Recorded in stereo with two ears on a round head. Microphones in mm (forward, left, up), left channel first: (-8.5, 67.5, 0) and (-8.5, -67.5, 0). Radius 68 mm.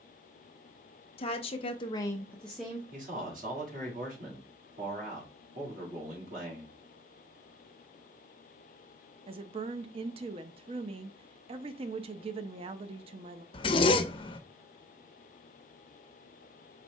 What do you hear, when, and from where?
1.2 s a woman speaking: 40° left (ahead or behind), 0.9 m; by 2.8 s 5° right (ahead or behind), 1.0 m
2.9 s a man speaking: 65° right (ahead or behind), 2 m
9.3 s a woman speaking: 40° right (ahead or behind), 0.6 m
13.5 s a zipper: 35° left (ahead or behind), 0.6 m